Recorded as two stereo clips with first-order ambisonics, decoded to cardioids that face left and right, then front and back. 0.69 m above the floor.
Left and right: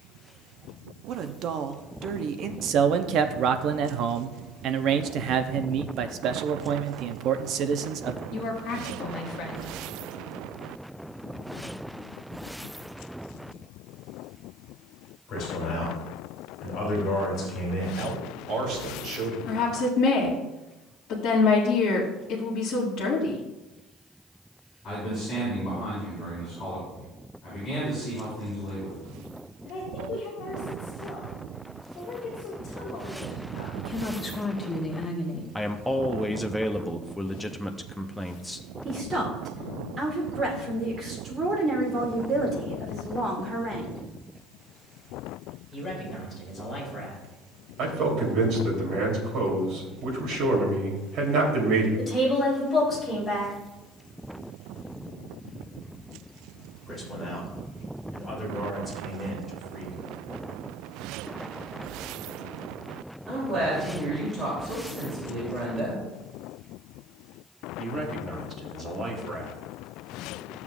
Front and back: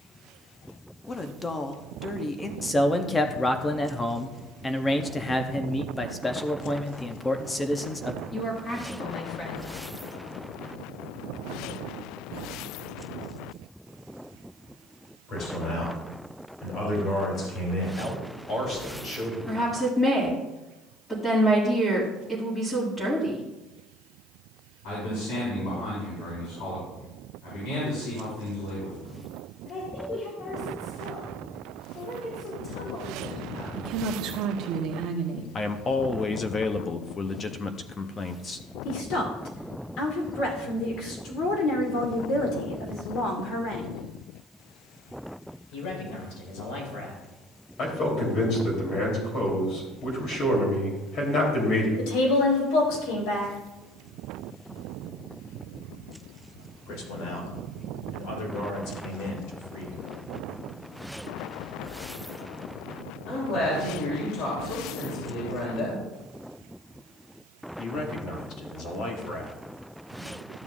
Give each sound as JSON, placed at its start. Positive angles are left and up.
{"t": 1.1, "sound": "a woman speaking", "azimuth_deg": -70, "distance_m": 0.6}
{"t": 2.6, "sound": "a man speaking", "azimuth_deg": -75, "distance_m": 0.6}
{"t": 8.3, "sound": "a woman speaking", "azimuth_deg": 70, "distance_m": 1.4}
{"t": 15.3, "sound": "a man speaking", "azimuth_deg": 50, "distance_m": 3.0}
{"t": 18.0, "sound": "a man speaking", "azimuth_deg": -55, "distance_m": 3.0}
{"t": 19.5, "sound": "a woman speaking", "azimuth_deg": 70, "distance_m": 1.6}
{"t": 24.8, "sound": "a man speaking", "azimuth_deg": 20, "distance_m": 5.0}
{"t": 29.6, "sound": "a woman speaking", "azimuth_deg": 45, "distance_m": 1.9}
{"t": 33.8, "sound": "a woman speaking", "azimuth_deg": 155, "distance_m": 1.0}
{"t": 35.5, "sound": "a man speaking", "azimuth_deg": 5, "distance_m": 0.5}
{"t": 38.9, "sound": "a woman speaking", "azimuth_deg": -25, "distance_m": 2.5}
{"t": 45.7, "sound": "a man speaking", "azimuth_deg": 5, "distance_m": 4.0}
{"t": 47.8, "sound": "a man speaking", "azimuth_deg": -45, "distance_m": 3.0}
{"t": 52.0, "sound": "a woman speaking", "azimuth_deg": 10, "distance_m": 4.5}
{"t": 56.9, "sound": "a man speaking", "azimuth_deg": 10, "distance_m": 3.0}
{"t": 63.3, "sound": "a woman speaking", "azimuth_deg": -35, "distance_m": 2.5}
{"t": 67.8, "sound": "a man speaking", "azimuth_deg": -25, "distance_m": 1.7}